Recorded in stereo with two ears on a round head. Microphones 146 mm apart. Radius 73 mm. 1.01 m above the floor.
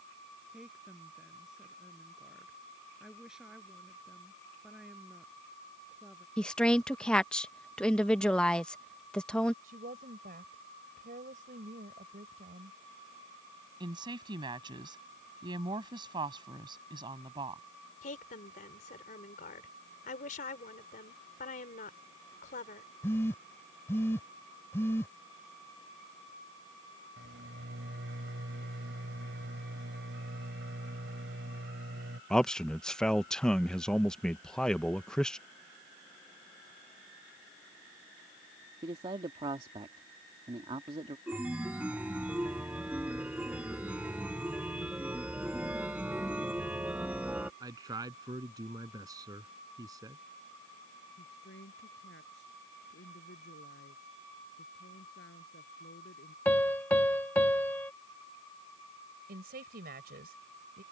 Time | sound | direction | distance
0.5 | a woman speaking | 5° right (ahead or behind) | ?
6.4 | a woman speaking | 5° left (ahead or behind) | ?
9.6 | a woman speaking | 55° right (ahead or behind) | ?
13.8 | a woman speaking | 30° right (ahead or behind) | ?
18.0 | a woman speaking | 55° left (ahead or behind) | ?
23.0 | a phone buzzing | 15° left (ahead or behind) | ?
27.2 | a microwave | 90° right | ?
32.3 | a man speaking | 5° left (ahead or behind) | ?
38.8 | a man speaking | 30° right (ahead or behind) | ?
41.3 | a chime | 10° right (ahead or behind) | ?
47.6 | a man speaking | 25° right (ahead or behind) | ?
51.2 | a woman speaking | 85° left | ?
56.5 | a piano | 10° left (ahead or behind) | ?
59.3 | a woman speaking | 65° right (ahead or behind) | ?